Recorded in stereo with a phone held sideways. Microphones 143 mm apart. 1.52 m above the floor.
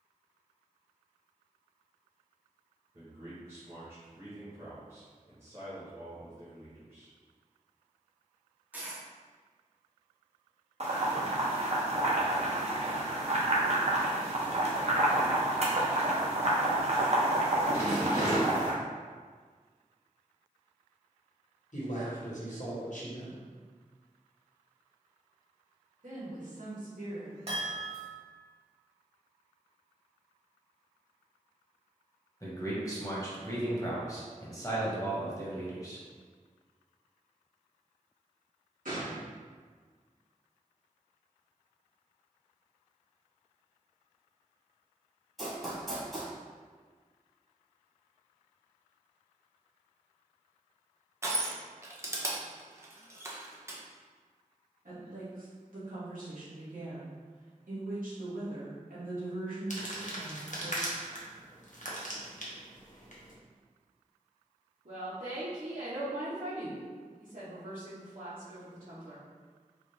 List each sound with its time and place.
2.9 s a man speaking: 35° right (ahead or behind), 1.2 m
8.7 s a dropped coin: 10° right (ahead or behind), 0.9 m
10.8 s boiling: 50° right (ahead or behind), 0.7 m
17.7 s a rattle: 50° right (ahead or behind), 2.0 m
21.7 s a man speaking: 60° left (ahead or behind), 1.4 m
26.0 s a woman speaking: 65° right (ahead or behind), 1.4 m
27.5 s a chime: 45° right (ahead or behind), 1.6 m
32.4 s a man speaking: 25° left (ahead or behind), 1.2 m
38.9 s a gunshot: 70° right (ahead or behind), 1.8 m
45.4 s running footsteps: centre (ahead or behind), 1.7 m
51.2 s crushing: 20° right (ahead or behind), 0.6 m
54.9 s a woman speaking: 75° right (ahead or behind), 1.5 m
59.7 s crumpling: 60° left (ahead or behind), 0.8 m
64.8 s a woman speaking: 65° right (ahead or behind), 1.1 m